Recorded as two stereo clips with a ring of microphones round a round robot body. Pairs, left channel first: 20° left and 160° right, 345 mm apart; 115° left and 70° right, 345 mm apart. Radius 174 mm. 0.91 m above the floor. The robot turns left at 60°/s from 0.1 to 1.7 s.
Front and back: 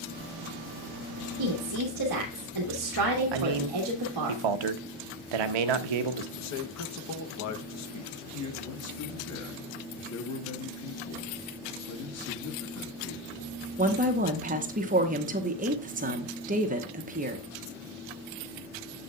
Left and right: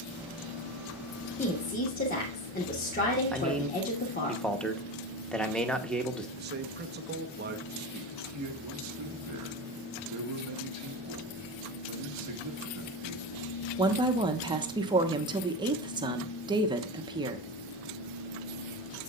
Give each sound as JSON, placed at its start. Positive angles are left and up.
{"t": 1.4, "sound": "a woman speaking", "azimuth_deg": -165, "distance_m": 1.4}
{"t": 3.3, "sound": "a man speaking", "azimuth_deg": -160, "distance_m": 0.8}
{"t": 6.4, "sound": "a man speaking", "azimuth_deg": -10, "distance_m": 0.9}
{"t": 8.3, "sound": "a man speaking", "azimuth_deg": -25, "distance_m": 1.3}
{"t": 13.8, "sound": "a woman speaking", "azimuth_deg": -130, "distance_m": 0.8}